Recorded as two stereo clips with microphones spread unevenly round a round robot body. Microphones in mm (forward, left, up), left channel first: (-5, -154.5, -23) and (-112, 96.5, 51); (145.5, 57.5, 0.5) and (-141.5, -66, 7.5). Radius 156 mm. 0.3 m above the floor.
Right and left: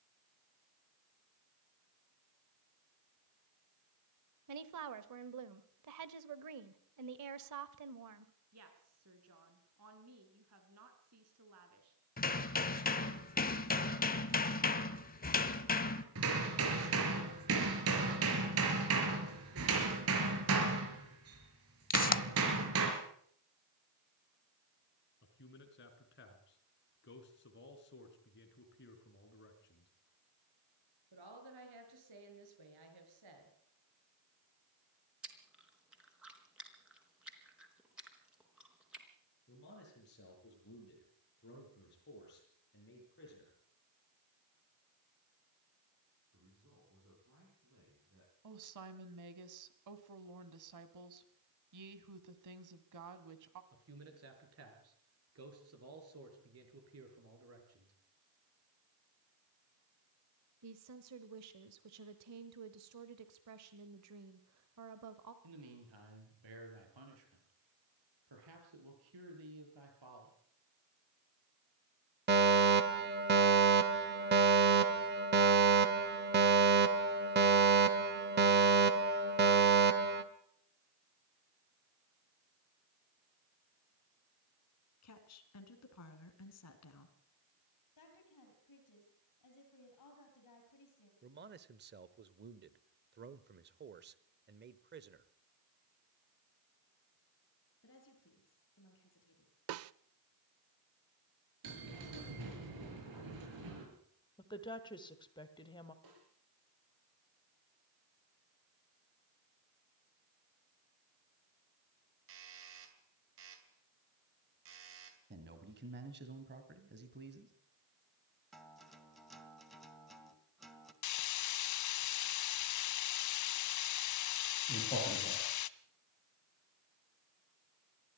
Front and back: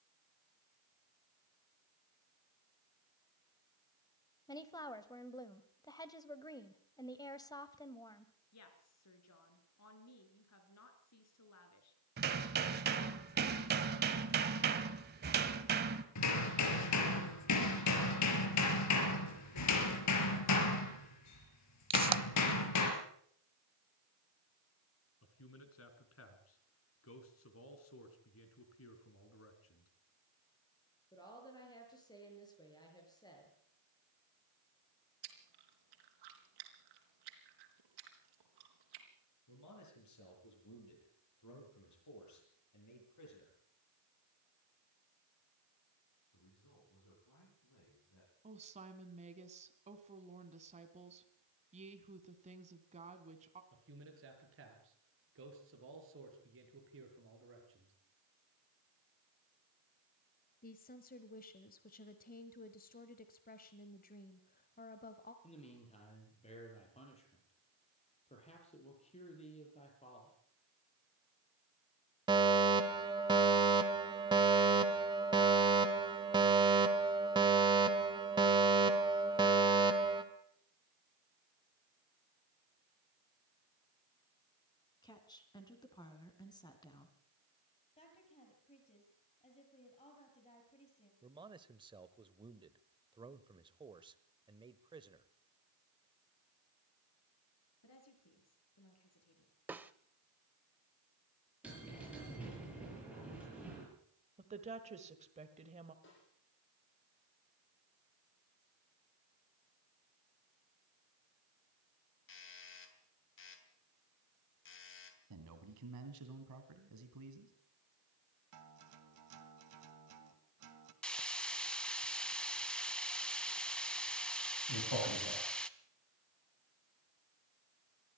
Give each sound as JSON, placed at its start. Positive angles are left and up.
{"t": 4.5, "sound": "a woman speaking", "azimuth_deg": 95, "distance_m": 1.3}
{"t": 8.5, "sound": "a woman speaking", "azimuth_deg": 65, "distance_m": 3.5}
{"t": 12.2, "sound": "hammering", "azimuth_deg": -100, "distance_m": 1.7}
{"t": 16.1, "sound": "hammering", "azimuth_deg": 60, "distance_m": 4.0}
{"t": 21.9, "sound": "a pop", "azimuth_deg": -85, "distance_m": 0.6}
{"t": 25.2, "sound": "a man speaking", "azimuth_deg": -20, "distance_m": 3.5}
{"t": 31.1, "sound": "a woman speaking", "azimuth_deg": 100, "distance_m": 7.0}
{"t": 35.2, "sound": "chewing", "azimuth_deg": -155, "distance_m": 4.0}
{"t": 39.5, "sound": "a man speaking", "azimuth_deg": -15, "distance_m": 8.5}
{"t": 46.3, "sound": "a man speaking", "azimuth_deg": 60, "distance_m": 9.0}
{"t": 48.4, "sound": "a woman speaking", "azimuth_deg": 135, "distance_m": 2.5}
{"t": 53.7, "sound": "a man speaking", "azimuth_deg": 150, "distance_m": 6.0}
{"t": 60.6, "sound": "a woman speaking", "azimuth_deg": 80, "distance_m": 1.2}
{"t": 65.4, "sound": "a man speaking", "azimuth_deg": 95, "distance_m": 6.5}
{"t": 72.3, "sound": "a fire alarm", "azimuth_deg": 145, "distance_m": 1.9}
{"t": 85.0, "sound": "a woman speaking", "azimuth_deg": -55, "distance_m": 2.5}
{"t": 88.0, "sound": "a woman speaking", "azimuth_deg": -45, "distance_m": 7.0}
{"t": 91.2, "sound": "a man speaking", "azimuth_deg": 145, "distance_m": 1.1}
{"t": 97.8, "sound": "a woman speaking", "azimuth_deg": -20, "distance_m": 6.0}
{"t": 99.7, "sound": "a snare drum", "azimuth_deg": 120, "distance_m": 0.6}
{"t": 101.6, "sound": "a bell", "azimuth_deg": 115, "distance_m": 7.5}
{"t": 104.4, "sound": "a woman speaking", "azimuth_deg": -100, "distance_m": 1.7}
{"t": 106.0, "sound": "a snare drum", "azimuth_deg": 80, "distance_m": 9.5}
{"t": 112.3, "sound": "a doorbell", "azimuth_deg": 60, "distance_m": 2.5}
{"t": 115.3, "sound": "a man speaking", "azimuth_deg": 170, "distance_m": 2.5}
{"t": 118.5, "sound": "a guitar", "azimuth_deg": -145, "distance_m": 2.0}
{"t": 121.0, "sound": "frying", "azimuth_deg": -65, "distance_m": 0.7}
{"t": 124.7, "sound": "a man speaking", "azimuth_deg": 0, "distance_m": 4.5}